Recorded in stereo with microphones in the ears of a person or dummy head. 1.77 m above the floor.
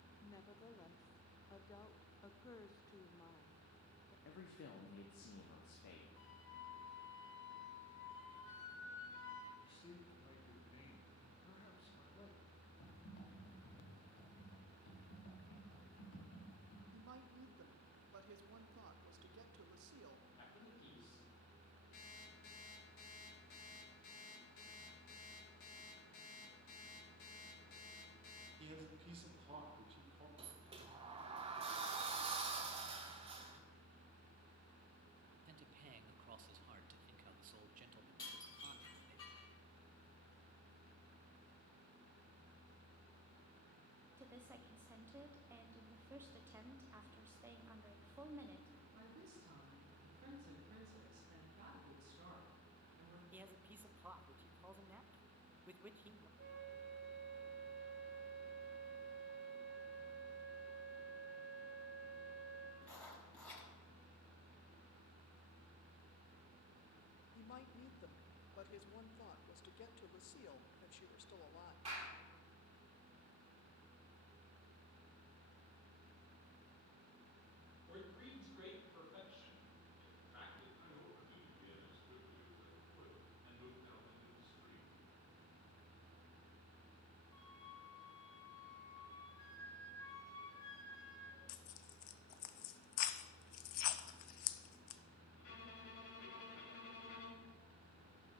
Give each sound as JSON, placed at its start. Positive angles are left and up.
{"t": 0.2, "sound": "a woman speaking", "side_deg": 15, "distance_m": 0.6}
{"t": 4.2, "sound": "a man speaking", "side_deg": 50, "distance_m": 0.9}
{"t": 6.2, "sound": "a flute", "side_deg": 55, "distance_m": 2.5}
{"t": 9.6, "sound": "a man speaking", "side_deg": 25, "distance_m": 1.9}
{"t": 12.8, "sound": "typing on a keyboard", "side_deg": 60, "distance_m": 2.5}
{"t": 16.9, "sound": "a woman speaking", "side_deg": -75, "distance_m": 0.9}
{"t": 20.4, "sound": "a man speaking", "side_deg": 20, "distance_m": 4.0}
{"t": 21.9, "sound": "an alarm clock", "side_deg": 70, "distance_m": 3.5}
{"t": 28.6, "sound": "a man speaking", "side_deg": -30, "distance_m": 1.7}
{"t": 30.4, "sound": "a sliding door", "side_deg": -35, "distance_m": 0.9}
{"t": 35.5, "sound": "a man speaking", "side_deg": -45, "distance_m": 0.8}
{"t": 38.2, "sound": "dishes clattering", "side_deg": 30, "distance_m": 3.0}
{"t": 44.2, "sound": "a woman speaking", "side_deg": -15, "distance_m": 0.9}
{"t": 48.9, "sound": "a woman speaking", "side_deg": -50, "distance_m": 1.7}
{"t": 53.3, "sound": "a man speaking", "side_deg": -10, "distance_m": 0.7}
{"t": 56.4, "sound": "a flute", "side_deg": -60, "distance_m": 1.9}
{"t": 62.8, "sound": "writing", "side_deg": 15, "distance_m": 4.0}
{"t": 67.3, "sound": "a woman speaking", "side_deg": 50, "distance_m": 0.5}
{"t": 71.8, "sound": "a clap", "side_deg": -35, "distance_m": 6.0}
{"t": 77.9, "sound": "a man speaking", "side_deg": -10, "distance_m": 6.0}
{"t": 80.8, "sound": "a man speaking", "side_deg": -30, "distance_m": 4.5}
{"t": 87.3, "sound": "a flute", "side_deg": 20, "distance_m": 1.9}
{"t": 91.5, "sound": "tearing paper", "side_deg": 45, "distance_m": 0.6}
{"t": 95.4, "sound": "a violin", "side_deg": 80, "distance_m": 4.0}